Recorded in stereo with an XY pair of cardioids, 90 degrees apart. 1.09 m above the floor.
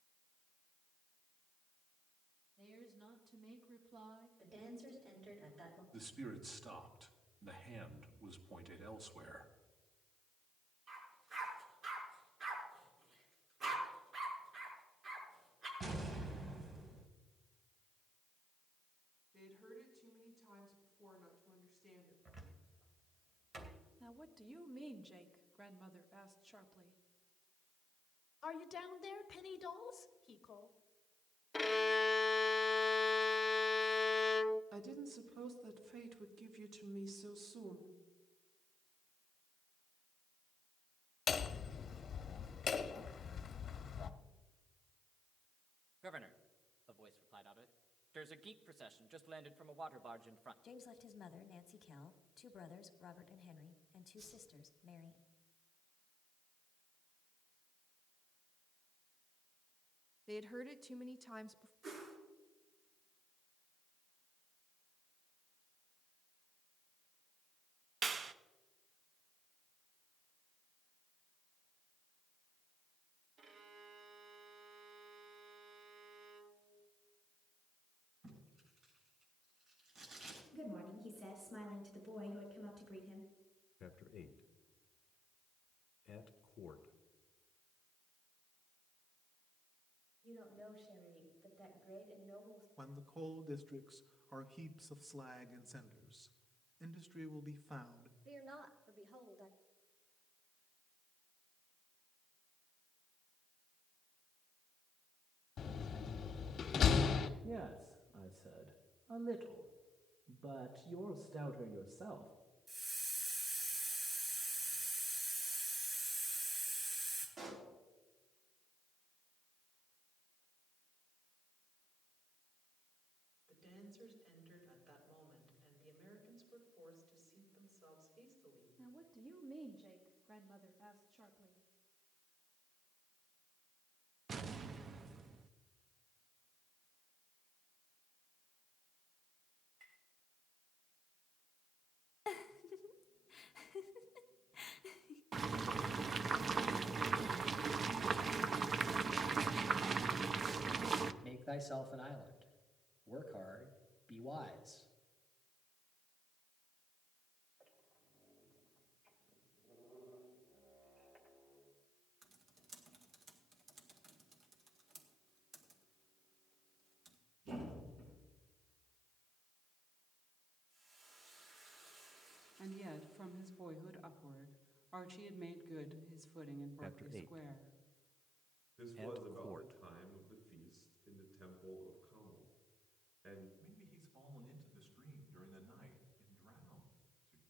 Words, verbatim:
Theirs not to make reply. The dancers entered at that moment. The spirit stopped. The hand was pointed elsewhere. They had heard it too many times before not to understand it. Now what do you mean, Jake? Grandmother asked sharply. Are you down there, penny dolls? He called. I didn't suppose that fate would give you to me so soon. Governor, a voice replied out of it. There's a geek procession just landed from a water barge in front. James left his mother, Nancy Kell, two brothers, Robert and Henry, and two sisters, Mary. They had heard it too many times before. Good morning, he said, smiling to the boy who had come up to greet him. Chapter eight. At Court. You don't know, Cherie, that that great and noble... When the coal districts are heaps of slag and cinders, industry will be found. Fear not, for behold, I... Yes, I said, a little. But you're stouter yourself. The dancers entered at that moment, and the Americans were forced to seat themselves hastily. Now what do you mean, Jake? Grandmother asked sharply. Make thyself an island. Work hard, be wise. And yet, from his boyhood upward, Archie had made good his footing in Berkeley Square. This was about court. The time of the feast in the Temple of Kamo. And maybe he's fallen into the stream during the night and drowned,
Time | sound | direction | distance
2.6 | a woman speaking | 55° right | 2.5 m
4.4 | a woman speaking | 60° right | 4 m
5.9 | a man speaking | 45° right | 2 m
10.9 | a dog barking | 55° right | 5 m
15.8 | an explosion | 45° right | 4.5 m
19.3 | a woman speaking | 30° right | 3 m
22.2 | a cupboard door | 30° right | 2.5 m
24.0 | a woman speaking | 25° right | 1.6 m
28.4 | a woman speaking | 50° left | 1.2 m
31.5 | a violin | 20° left | 0.6 m
34.7 | a woman speaking | 65° right | 2.0 m
41.3 | hammering | 50° left | 1.3 m
46.0 | a man speaking | 50° right | 0.9 m
50.6 | a woman speaking | 55° left | 1.3 m
54.2 | a whoosh | 60° right | 6 m
60.3 | a woman speaking | 15° right | 0.8 m
61.8 | a whoosh | 55° right | 4.5 m
68.0 | a clap | 50° right | 0.7 m
73.4 | a violin | 60° right | 1.2 m
78.2 | tape being pulled | 55° right | 7.5 m
80.5 | a woman speaking | 40° right | 4.5 m
83.8 | a man speaking | 65° left | 1.3 m
90.2 | a woman speaking | 55° right | 4.5 m
92.8 | a man speaking | 25° right | 1.3 m
98.2 | a woman speaking | 60° right | 1.9 m
105.6 | a door slam | 60° left | 1.1 m
107.4 | a man speaking | 55° right | 1.4 m
112.7 | a hiss | 40° right | 4 m
117.4 | a pop | 60° right | 3.5 m
123.5 | a woman speaking | 60° right | 6 m
128.8 | a woman speaking | 40° right | 1.9 m
134.3 | an explosion | 55° right | 0.7 m
139.8 | tapping | 65° right | 5 m
142.3 | a giggle | 45° left | 0.7 m
145.3 | boiling | 50° right | 0.7 m
151.2 | a man speaking | 15° right | 1.8 m
157.6 | a squeak | 40° right | 3 m
162.2 | typing on a keyboard | 55° right | 1.9 m
167.4 | a thud | 65° right | 7.5 m
170.7 | frying | 60° right | 5.5 m
172.6 | a woman speaking | 30° right | 1.8 m
176.8 | a man speaking | 35° right | 0.6 m
178.8 | a man speaking | 40° right | 4 m
183.6 | a man speaking | 70° right | 5.5 m